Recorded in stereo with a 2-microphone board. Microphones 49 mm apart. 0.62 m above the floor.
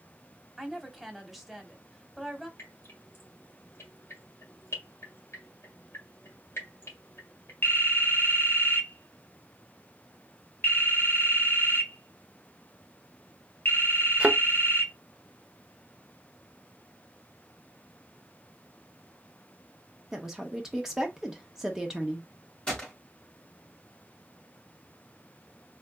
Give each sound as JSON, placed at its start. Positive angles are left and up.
{"t": 0.6, "sound": "a woman speaking", "side_deg": 0, "distance_m": 1.1}
{"t": 2.6, "sound": "dripping", "side_deg": 60, "distance_m": 1.9}
{"t": 7.6, "sound": "a phone ringing", "side_deg": 45, "distance_m": 1.4}
{"t": 14.2, "sound": "a thud", "side_deg": -25, "distance_m": 0.8}
{"t": 20.1, "sound": "a woman speaking", "side_deg": -10, "distance_m": 1.1}
{"t": 22.7, "sound": "a gunshot", "side_deg": 15, "distance_m": 1.9}